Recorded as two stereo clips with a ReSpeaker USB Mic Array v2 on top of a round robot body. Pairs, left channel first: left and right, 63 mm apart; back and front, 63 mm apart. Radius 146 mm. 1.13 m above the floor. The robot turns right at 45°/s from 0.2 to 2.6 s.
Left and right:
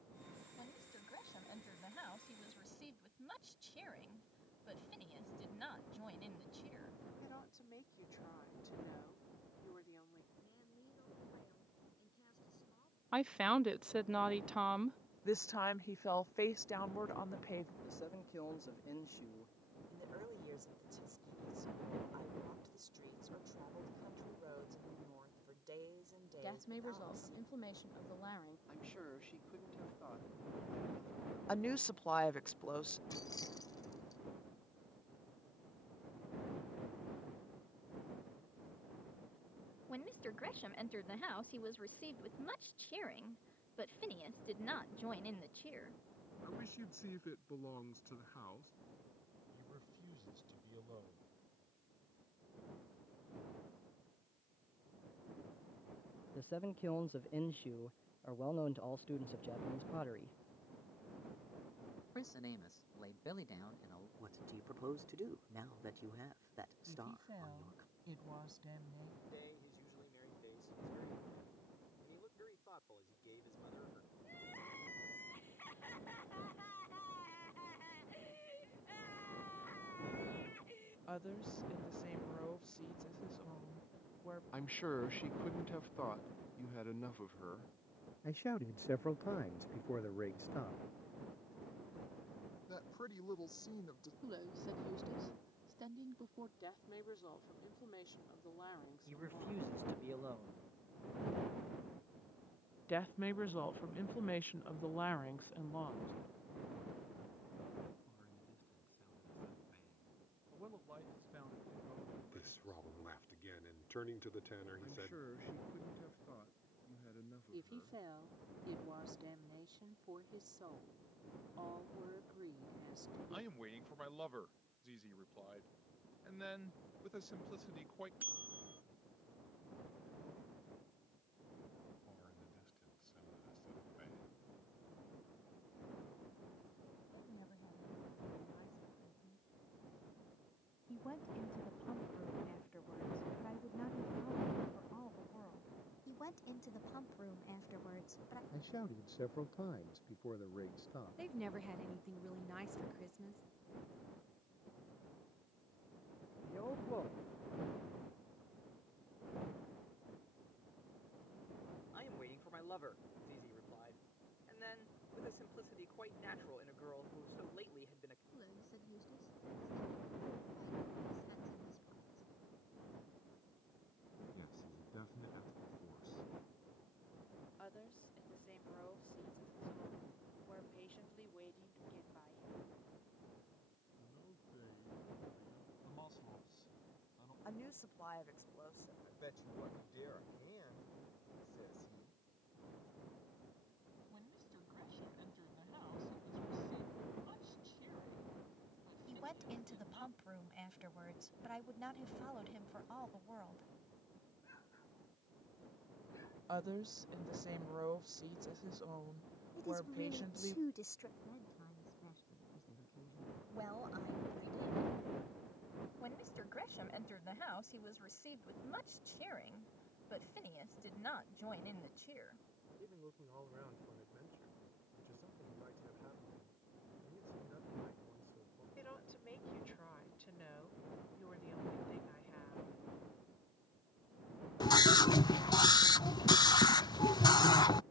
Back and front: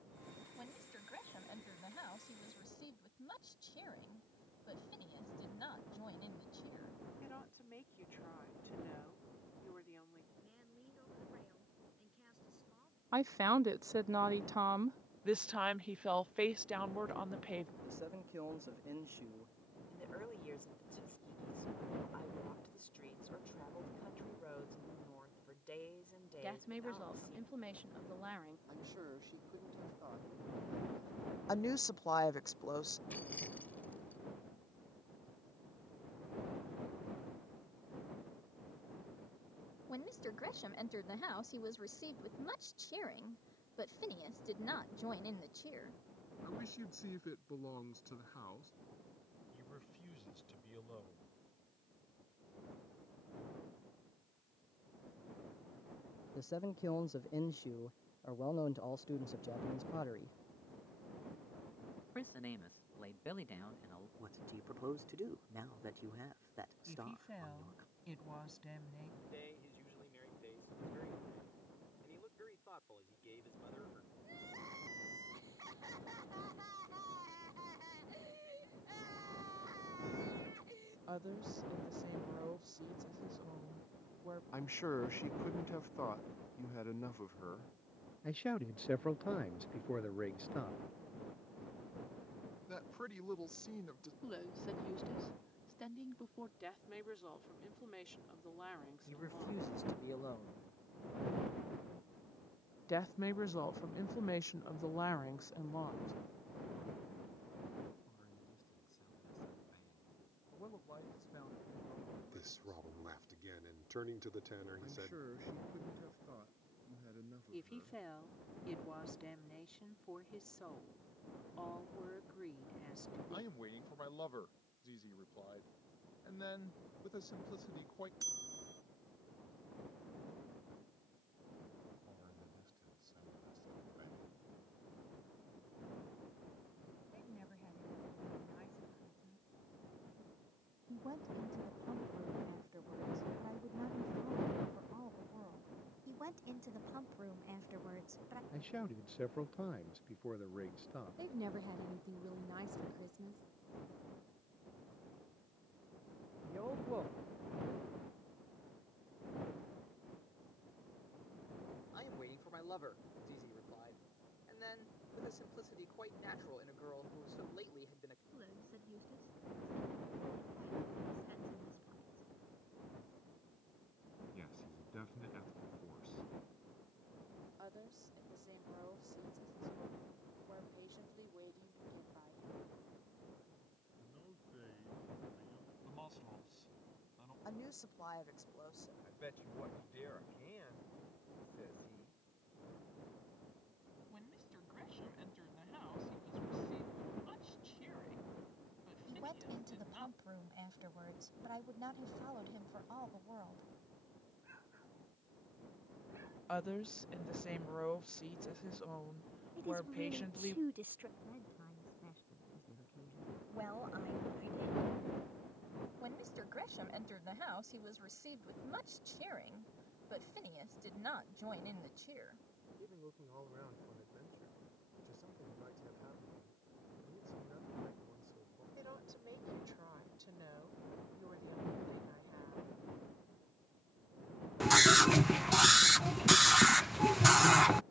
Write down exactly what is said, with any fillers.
When Mister Gresham entered the house he was received with much cheering, but Phineas did not join in the cheer. It ought to make you try to know you were the only... Man leaned over the rail and cast a small... I found it, said Naughty Tom. This time he fell face downward on the pavement. The seven kilns of Enshu. In the early years of the Tisbees, I walked the streets or traveled country roads in the north for days and days. Death may result from inflammation of the larynx. I'm sure she couldn't have thought. A new supply of explosives. When Mister Gresham entered the house, he was received with much cheering, but Phineas did not join in the cheer. I wish you'd see if it belongs to the house. He refuses to be alone. The seven kilns of Enshu are well known to all students of Japanese pottery. Chris and Amos laid belly down in a... What do you propose to do now that you have that star if he fell, on your... It was damnation. Day, his usually merry face was very thin, and he looked very thoughtful as he gave his mother her... Others in the same row of seats as his own were... I'm sure she couldn't have thought you had enough of her. I shouted several times before the rig stopped. That pretty little scene of... Hello, said Eustace, standing before death may result from inflammation of the larynx. He refuses to be alone. Death may result from inflammation of the larynx and lungs. Far in the distance sounded a sudden bang. A well of light was found at the... This Robin laughed again, and turning to the tanner, he I'm said... I'm sure she couldn't have thought you had enough of If her. He fell, it was damnation for his soul. All were agreed as to... I am waiting for my lover, Zizi replied. And then, with a simplicity quite... Far in the distance sounded a sudden bang. I've never had anything nicer than he went into the pump room afterwards, but I would not involve him for all the world. He went into the pump room afterwards, but I... I shouted several times before the rig stopped. They've never had anything really nice at Christmas. The old wolf. I am waiting for my lover, Zizi replied. And then, with a simplicity quite natural in a girl who so lately had been a... Hello, said Eustace. Yes, he was a definite effort force. Others in the same row of seats as his own were patiently waiting to get by him. In those days, the Muslims. I don't... A new supply of explosive. I bet you what you dare I can, says he. When Mister Gresham entered the house, he was received with much cheering. But he went into the pump room afterwards, but I would not have followed him for all the world. Others in the same row of seats as his own it were really patiently... too distracted. Bedtime is faster than this occasion. Well, I did. When Mister Gresham entered the house, he was received with much cheering, but Phineas did not join in the cheer. He'd been looking all around for an adventure, which is something he liked to have happen to him, and he had seen nothing like one so far. It ought to make you try to know you are the only thing I have.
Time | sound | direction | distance
0.6 | a woman speaking | 90° left | ?
7.2 | a woman speaking | 125° left | ?
10.3 | a woman speaking | 80° left | ?
13.1 | a woman speaking | 15° right | ?
15.2 | a woman speaking | 70° left | ?
17.8 | a man speaking | 50° left | ?
19.9 | a woman speaking | 110° right | ?
26.4 | a woman speaking | 70° left | ?
28.7 | a man speaking | 15° left | ?
31.5 | a woman speaking | 160° left | ?
33.1 | keys jangling | 115° left | ?
39.9 | a woman speaking | 155° left | ?
46.4 | a man speaking | 140° left | ?
49.5 | a man speaking | 90° right | ?
56.4 | a man speaking | 155° left | ?
62.1 | a man speaking | 120° left | ?
64.2 | a man speaking | 45° right | ?
66.9 | a woman speaking | 95° right | ?
69.2 | a man speaking | 120° left | ?
74.2 | crying | 30° left | ?
81.1 | a woman speaking | 10° left | ?
84.5 | a man speaking | 150° left | ?
88.2 | a man speaking | 115° left | ?
92.7 | a woman speaking | 100° left | ?
94.2 | a woman speaking | 100° right | ?
96.6 | a woman speaking | 95° left | ?
99.1 | a man speaking | 145° right | ?
102.9 | a woman speaking | 150° left | ?
108.1 | a man speaking | 150° left | ?
110.5 | a man speaking | 155° right | ?
112.2 | a man speaking | 35° left | ?
114.8 | a man speaking | 35° left | ?
117.5 | a woman speaking | 100° right | ?
123.3 | a man speaking | 175° right | ?
128.2 | a bell | 25° right | ?
132.1 | a man speaking | 10° left | ?
137.1 | a woman speaking | 100° left | ?
140.9 | a woman speaking | 20° left | ?
146.1 | a woman speaking | 45° left | ?
148.5 | a man speaking | 105° left | ?
151.2 | a woman speaking | 5° right | ?
156.4 | a man speaking | 50° left | ?
161.9 | a man speaking | 145° left | ?
168.3 | a woman speaking | 55° left | ?
174.3 | a man speaking | 105° left | ?
177.6 | a woman speaking | 20° left | ?
184.0 | a man speaking | 85° left | ?
185.8 | a man speaking | 90° left | ?
187.4 | a woman speaking | 145° left | ?
189.0 | a man speaking | 115° left | ?
194.1 | a woman speaking | 80° right | ?
199.1 | a woman speaking | 10° right | ?
204.4 | an explosion | 50° left | ?
206.5 | a woman speaking | 100° right | ?
209.6 | a woman speaking | 60° left | ?
211.2 | a woman speaking | 125° left | ?
213.5 | a woman speaking | 55° right | ?
216.0 | a woman speaking | 40° left | ?
222.8 | a man speaking | 35° right | ?
228.8 | a woman speaking | 20° left | ?
234.6 | a scream | 90° left | ?